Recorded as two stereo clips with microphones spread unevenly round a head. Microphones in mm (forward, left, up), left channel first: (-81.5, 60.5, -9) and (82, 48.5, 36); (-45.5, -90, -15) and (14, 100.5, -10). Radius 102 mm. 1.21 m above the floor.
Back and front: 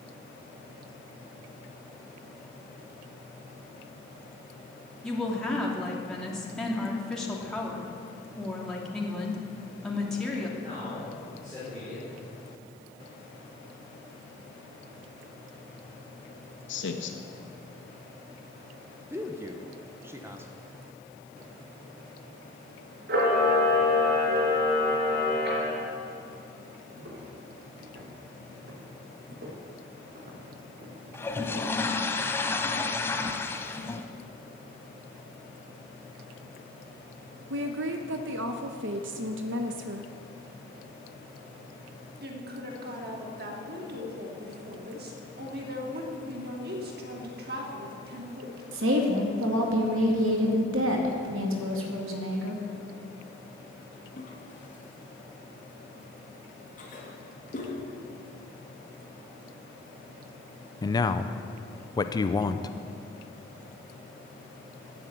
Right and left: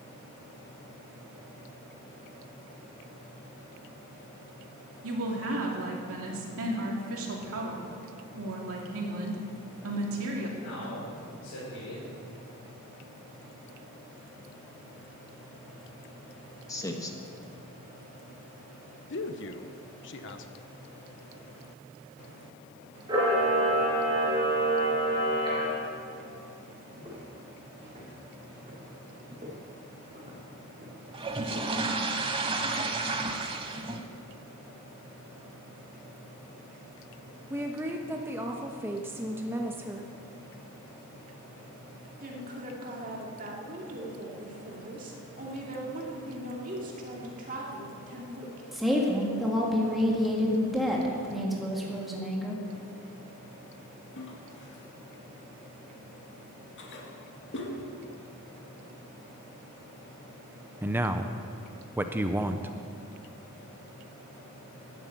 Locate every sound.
5.0 s a woman speaking: 90° left, 2.5 m
10.6 s a man speaking: 95° right, 4.5 m
16.7 s a man speaking: straight behind, 1.3 m
19.1 s a man speaking: 90° right, 1.0 m
23.1 s a camera shutter: straight ahead, 4.5 m
27.0 s footsteps: 5° left, 6 m; by 31.7 s 25° left, 4 m
31.1 s a toilet flushing: 80° left, 1.1 m
37.5 s a woman speaking: 10° right, 0.9 m
42.2 s a woman speaking: 20° left, 2.5 m
48.7 s a woman speaking: 15° right, 1.9 m
54.2 s a toilet flushing: 140° right, 2 m
60.8 s a man speaking: 150° left, 0.6 m